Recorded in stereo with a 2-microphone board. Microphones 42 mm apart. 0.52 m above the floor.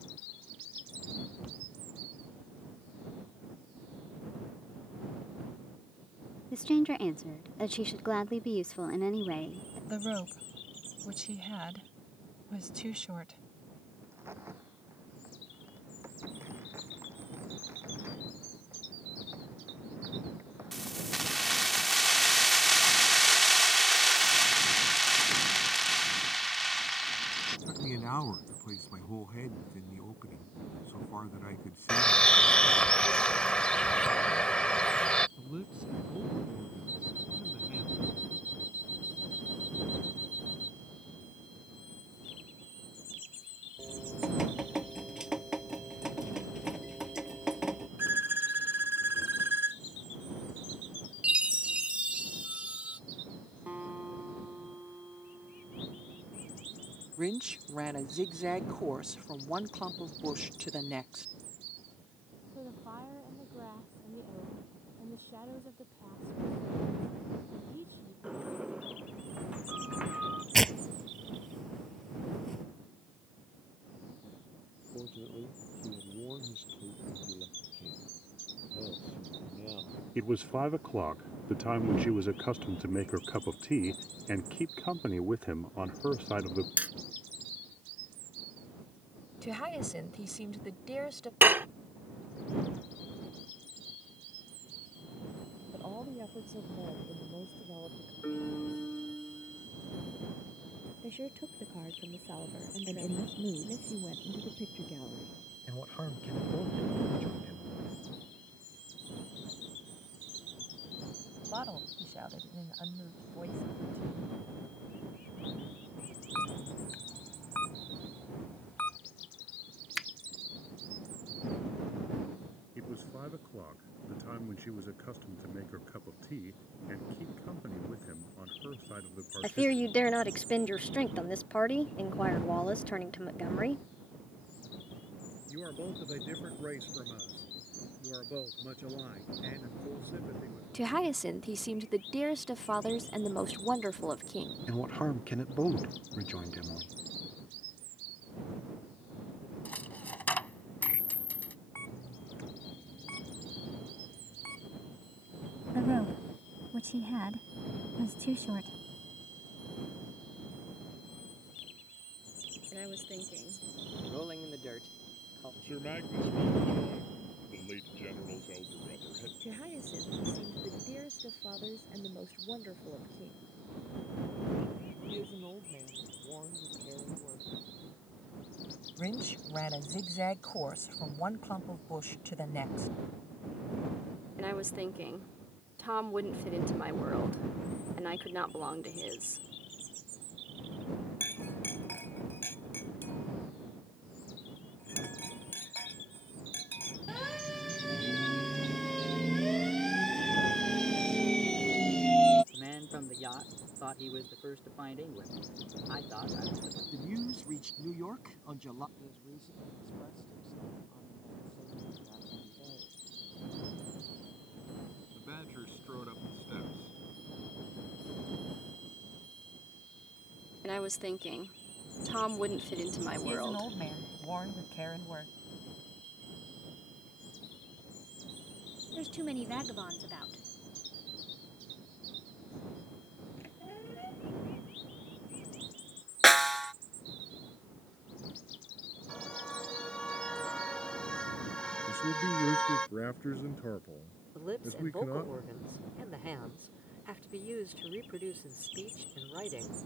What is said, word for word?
The stranger answered that she should gladly be useful in any way. The rope, which he had, was too short. It took me an hour to place my whole head within the opening, so far that I could see the lips and vocal organs and the hand. Rinch ran a zigzag course from one clump of bush to the next. For the fire and the grass and the oak and the shadows of the past and each Fortunately, he had worn his coat when he left the camp. Else, now. It was five o'clock, the time when she was accustomed to make her cup of tea and keep company with him on her side of the... To Hyacinth, he seemed the dearest of... But all the efforts of men in the most developed... Fisher took the card from the salver, and, and in this mood, Missy went into the picture gallery. And what harm can it go to join him? Bottle, he shouted in an unmoved voice. It was five o'clock, the time when she was accustomed to make her cup of tea and keep company with him on her side of the partition. I fear you dare not expend your strength on this party, inquired Wallace, turning to Montgomery. You are both of a different race from us. You are both much alike and in full sympathy with... To Hyacinth, he seemed the dearest of fathers and the most wonderful of kings. And what harm can it bode? Rejoined Emily. The rope, which he had, was too short. And I was thinking... Rolling in the dirt. Sir Magnus Montcalm, the late general's elder brother, had... To Hyacinth, he seemed the dearest of fathers and the most wonderful of kings. He is an old man, worn with care and work. Rinch ran a zigzag course from one clump of bush to the next. And I was thinking, Tom wouldn't fit into my world, and I could not belong to his. Thought he was the first to find England. I thought I was the... The news reached New York on July... He has recently expressed himself on that same day. The Badger strode up the steps. And I was thinking, Tom wouldn't fit into my world. He is an old man, worn with care and work. There's too many vagabonds about. Will be roofed with rafters and tarpaulin. The lips and vocal cannot... organs and the hands have to be used to reproduce in speech and writing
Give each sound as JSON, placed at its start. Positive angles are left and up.
{"t": 1.4, "sound": "a cupboard door", "side_deg": -15}
{"t": 6.5, "sound": "a woman speaking", "side_deg": 25}
{"t": 9.9, "sound": "a woman speaking", "side_deg": -20}
{"t": 14.0, "sound": "a crack", "side_deg": -85}
{"t": 20.7, "sound": "keys jangling", "side_deg": 5}
{"t": 27.7, "sound": "a man speaking", "side_deg": 65}
{"t": 31.9, "sound": "a bird", "side_deg": 25}
{"t": 35.4, "sound": "a man speaking", "side_deg": -25}
{"t": 36.9, "sound": "an alarm clock", "side_deg": -55}
{"t": 43.8, "sound": "dripping", "side_deg": -15}
{"t": 48.0, "sound": "a violin", "side_deg": -60}
{"t": 51.2, "sound": "a chime", "side_deg": -30}
{"t": 53.7, "sound": "a guitar", "side_deg": -35}
{"t": 57.2, "sound": "a woman speaking", "side_deg": -20}
{"t": 62.5, "sound": "a woman speaking", "side_deg": -70}
{"t": 68.2, "sound": "a sliding door", "side_deg": -30}
{"t": 70.5, "sound": "tearing paper", "side_deg": 10}
{"t": 74.9, "sound": "a man speaking", "side_deg": -25}
{"t": 80.2, "sound": "a man speaking", "side_deg": -35}
{"t": 86.8, "sound": "hammering", "side_deg": -35}
{"t": 89.4, "sound": "a woman speaking", "side_deg": -10}
{"t": 91.4, "sound": "dishes clattering", "side_deg": -55}
{"t": 95.7, "sound": "a woman speaking", "side_deg": -75}
{"t": 98.2, "sound": "a piano", "side_deg": 50}
{"t": 101.0, "sound": "a woman speaking", "side_deg": -65}
{"t": 102.9, "sound": "a woman speaking", "side_deg": 30}
{"t": 105.7, "sound": "a man speaking", "side_deg": 35}
{"t": 111.5, "sound": "a woman speaking", "side_deg": -65}
{"t": 116.3, "sound": "a camera shutter", "side_deg": 55}
{"t": 120.0, "sound": "a finger snap", "side_deg": 0}
{"t": 122.8, "sound": "a man speaking", "side_deg": -80}
{"t": 129.4, "sound": "a woman speaking", "side_deg": 30}
{"t": 135.5, "sound": "a man speaking", "side_deg": -60}
{"t": 140.7, "sound": "a woman speaking", "side_deg": 0}
{"t": 144.7, "sound": "a man speaking", "side_deg": 30}
{"t": 149.7, "sound": "a dropped coin", "side_deg": 45}
{"t": 151.8, "sound": "a camera shutter", "side_deg": 85}
{"t": 155.7, "sound": "a woman speaking", "side_deg": -65}
{"t": 162.7, "sound": "a woman speaking", "side_deg": -75}
{"t": 164.1, "sound": "a man speaking", "side_deg": -10}
{"t": 165.6, "sound": "a man speaking", "side_deg": 45}
{"t": 169.4, "sound": "a woman speaking", "side_deg": -80}
{"t": 175.1, "sound": "a woman speaking", "side_deg": -75}
{"t": 179.0, "sound": "a woman speaking", "side_deg": 75}
{"t": 184.4, "sound": "a woman speaking", "side_deg": -50}
{"t": 191.2, "sound": "a clink", "side_deg": 60}
{"t": 197.1, "sound": "a siren", "side_deg": -5}
{"t": 202.5, "sound": "a man speaking", "side_deg": -45}
{"t": 206.9, "sound": "a man speaking", "side_deg": -20}
{"t": 209.0, "sound": "a woman speaking", "side_deg": 15}
{"t": 215.2, "sound": "a man speaking", "side_deg": -60}
{"t": 220.6, "sound": "a woman speaking", "side_deg": 10}
{"t": 223.2, "sound": "a woman speaking", "side_deg": 75}
{"t": 228.9, "sound": "a woman speaking", "side_deg": -10}
{"t": 233.4, "sound": "a squeak", "side_deg": 75}
{"t": 236.2, "sound": "a snare drum", "side_deg": 5}
{"t": 239.1, "sound": "a car horn", "side_deg": 20}
{"t": 241.9, "sound": "a man speaking", "side_deg": 80}
{"t": 244.3, "sound": "a man speaking", "side_deg": -45}